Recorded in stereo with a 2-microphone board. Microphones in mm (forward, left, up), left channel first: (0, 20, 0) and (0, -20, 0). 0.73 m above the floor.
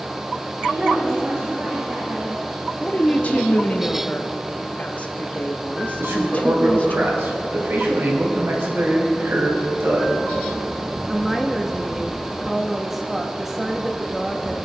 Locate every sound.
0.6 s a woman speaking: 35° right (ahead or behind), 4 m
2.8 s a woman speaking: 40° left (ahead or behind), 0.9 m
6.0 s a man speaking: 75° right (ahead or behind), 4 m
11.1 s a woman speaking: 5° right (ahead or behind), 0.9 m